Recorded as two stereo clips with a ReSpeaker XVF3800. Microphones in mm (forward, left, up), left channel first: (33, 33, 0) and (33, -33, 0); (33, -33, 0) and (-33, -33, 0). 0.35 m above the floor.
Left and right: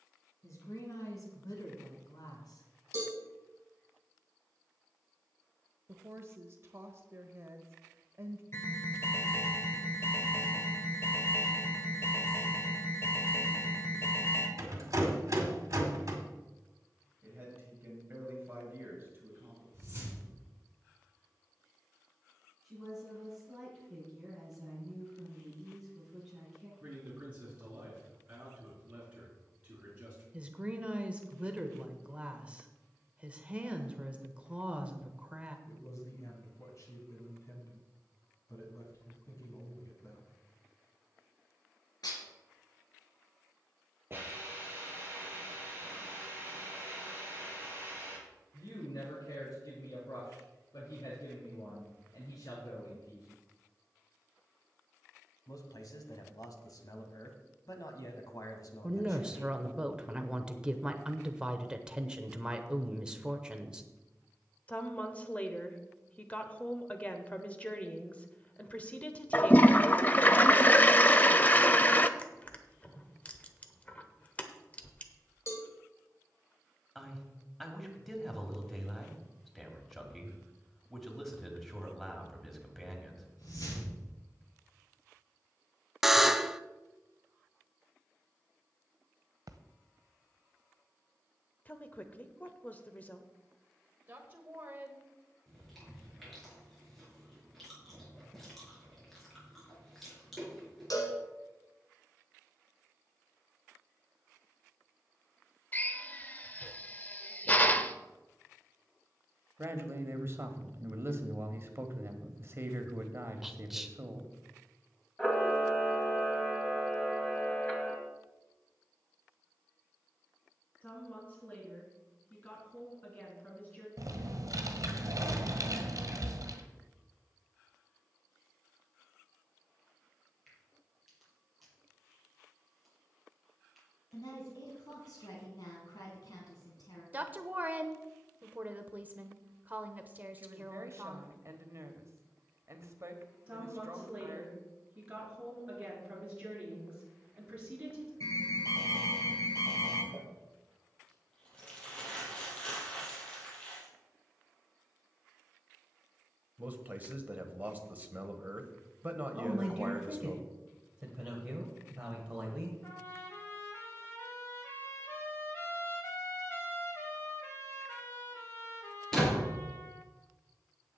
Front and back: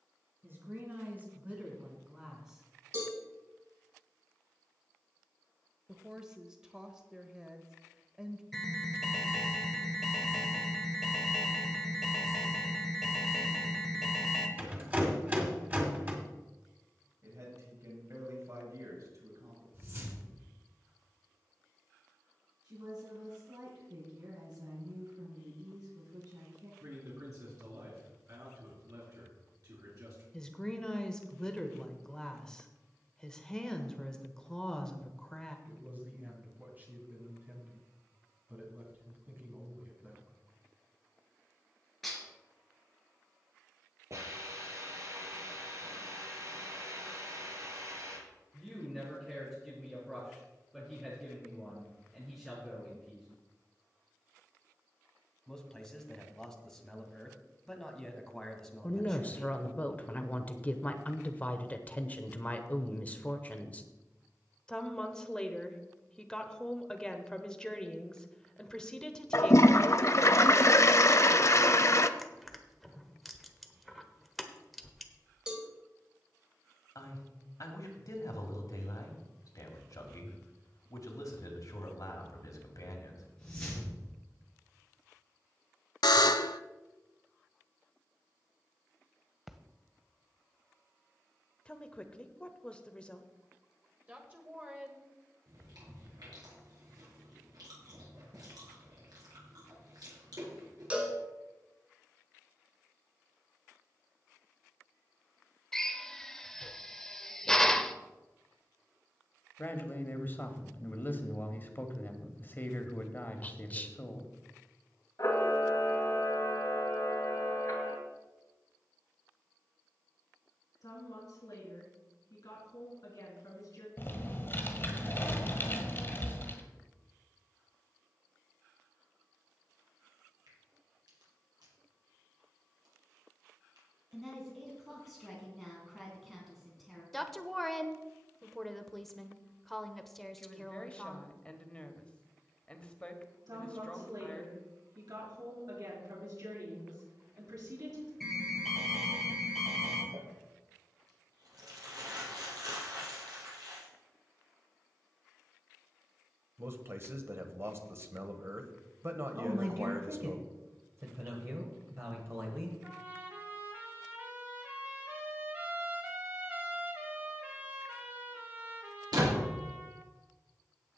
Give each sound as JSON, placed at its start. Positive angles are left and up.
{"t": 0.4, "sound": "a woman speaking", "azimuth_deg": 125, "distance_m": 3.0}
{"t": 2.9, "sound": "a cowbell", "azimuth_deg": -140, "distance_m": 4.5}
{"t": 5.9, "sound": "a woman speaking", "azimuth_deg": -105, "distance_m": 1.1}
{"t": 8.5, "sound": "an alarm", "azimuth_deg": 85, "distance_m": 1.4}
{"t": 14.6, "sound": "a rattle", "azimuth_deg": -120, "distance_m": 2.0}
{"t": 17.2, "sound": "a man speaking", "azimuth_deg": -150, "distance_m": 6.5}
{"t": 19.7, "sound": "a whoosh", "azimuth_deg": -140, "distance_m": 3.0}
{"t": 22.6, "sound": "a woman speaking", "azimuth_deg": -175, "distance_m": 6.5}
{"t": 26.8, "sound": "a man speaking", "azimuth_deg": -160, "distance_m": 4.5}
{"t": 30.3, "sound": "a woman speaking", "azimuth_deg": -65, "distance_m": 1.3}
{"t": 35.7, "sound": "a man speaking", "azimuth_deg": 120, "distance_m": 3.5}
{"t": 42.0, "sound": "dishes clattering", "azimuth_deg": 85, "distance_m": 3.5}
{"t": 44.1, "sound": "a hiss", "azimuth_deg": -145, "distance_m": 6.5}
{"t": 48.5, "sound": "a man speaking", "azimuth_deg": 85, "distance_m": 4.0}
{"t": 55.5, "sound": "a man speaking", "azimuth_deg": 80, "distance_m": 1.9}
{"t": 58.8, "sound": "a woman speaking", "azimuth_deg": -30, "distance_m": 0.8}
{"t": 64.7, "sound": "a woman speaking", "azimuth_deg": 65, "distance_m": 1.0}
{"t": 69.3, "sound": "a toilet flushing", "azimuth_deg": 30, "distance_m": 0.5}
{"t": 72.2, "sound": "crushing", "azimuth_deg": 90, "distance_m": 1.0}
{"t": 75.5, "sound": "a cowbell", "azimuth_deg": 105, "distance_m": 1.8}
{"t": 77.0, "sound": "a man speaking", "azimuth_deg": 0, "distance_m": 2.5}
{"t": 83.4, "sound": "a whoosh", "azimuth_deg": 75, "distance_m": 5.5}
{"t": 86.0, "sound": "a buzzer", "azimuth_deg": -5, "distance_m": 0.5}
{"t": 89.5, "sound": "a splash", "azimuth_deg": -95, "distance_m": 0.7}
{"t": 91.7, "sound": "a woman speaking", "azimuth_deg": 55, "distance_m": 0.9}
{"t": 94.1, "sound": "a woman speaking", "azimuth_deg": -130, "distance_m": 1.6}
{"t": 95.5, "sound": "chewing", "azimuth_deg": 175, "distance_m": 6.0}
{"t": 100.9, "sound": "a cowbell", "azimuth_deg": 110, "distance_m": 2.0}
{"t": 105.7, "sound": "a drill", "azimuth_deg": 75, "distance_m": 0.7}
{"t": 109.6, "sound": "a man speaking", "azimuth_deg": -50, "distance_m": 1.3}
{"t": 113.4, "sound": "whispering", "azimuth_deg": -15, "distance_m": 0.9}
{"t": 115.2, "sound": "a camera shutter", "azimuth_deg": 15, "distance_m": 2.5}
{"t": 120.8, "sound": "a woman speaking", "azimuth_deg": 25, "distance_m": 3.5}
{"t": 124.0, "sound": "typing on a keyboard", "azimuth_deg": -55, "distance_m": 1.4}
{"t": 130.5, "sound": "a crack", "azimuth_deg": 180, "distance_m": 5.5}
{"t": 134.1, "sound": "a woman speaking", "azimuth_deg": 90, "distance_m": 2.5}
{"t": 137.1, "sound": "a woman speaking", "azimuth_deg": -85, "distance_m": 0.9}
{"t": 140.4, "sound": "a woman speaking", "azimuth_deg": -70, "distance_m": 1.3}
{"t": 143.5, "sound": "a woman speaking", "azimuth_deg": -160, "distance_m": 5.5}
{"t": 148.2, "sound": "an alarm", "azimuth_deg": 90, "distance_m": 4.0}
{"t": 150.1, "sound": "crumpling", "azimuth_deg": 165, "distance_m": 4.0}
{"t": 156.6, "sound": "a man speaking", "azimuth_deg": -145, "distance_m": 1.3}
{"t": 159.4, "sound": "a man speaking", "azimuth_deg": -155, "distance_m": 1.6}
{"t": 162.8, "sound": "a trumpet", "azimuth_deg": 125, "distance_m": 2.0}
{"t": 169.1, "sound": "a door slam", "azimuth_deg": 175, "distance_m": 5.0}